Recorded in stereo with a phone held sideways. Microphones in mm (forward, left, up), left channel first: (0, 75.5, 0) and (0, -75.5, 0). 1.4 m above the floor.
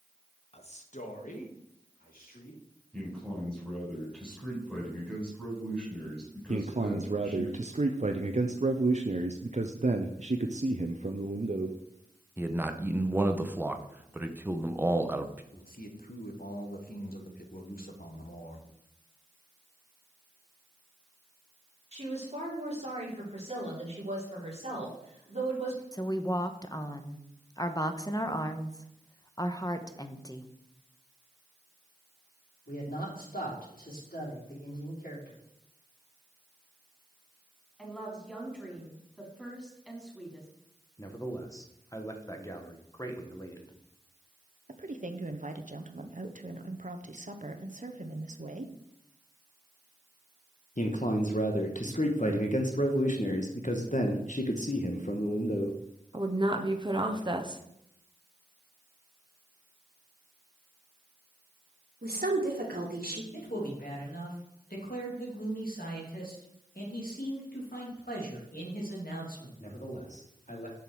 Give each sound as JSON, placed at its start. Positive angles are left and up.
{"t": 0.5, "sound": "a man speaking", "side_deg": 40, "distance_m": 0.9}
{"t": 2.9, "sound": "a man speaking", "side_deg": 5, "distance_m": 5.0}
{"t": 6.5, "sound": "a man speaking", "side_deg": -50, "distance_m": 0.6}
{"t": 12.4, "sound": "a man speaking", "side_deg": -15, "distance_m": 0.7}
{"t": 15.5, "sound": "a man speaking", "side_deg": 75, "distance_m": 1.2}
{"t": 21.9, "sound": "a woman speaking", "side_deg": -45, "distance_m": 3.0}
{"t": 25.9, "sound": "a woman speaking", "side_deg": 25, "distance_m": 0.8}
{"t": 32.7, "sound": "a man speaking", "side_deg": 75, "distance_m": 3.0}
{"t": 37.8, "sound": "a woman speaking", "side_deg": 5, "distance_m": 3.0}
{"t": 41.0, "sound": "a man speaking", "side_deg": 20, "distance_m": 1.2}
{"t": 44.7, "sound": "a woman speaking", "side_deg": -55, "distance_m": 0.8}
{"t": 50.8, "sound": "a man speaking", "side_deg": 55, "distance_m": 0.9}
{"t": 56.1, "sound": "a woman speaking", "side_deg": -30, "distance_m": 0.7}
{"t": 62.0, "sound": "a woman speaking", "side_deg": -80, "distance_m": 2.0}
{"t": 63.3, "sound": "a man speaking", "side_deg": 75, "distance_m": 2.5}
{"t": 69.6, "sound": "a man speaking", "side_deg": 60, "distance_m": 2.5}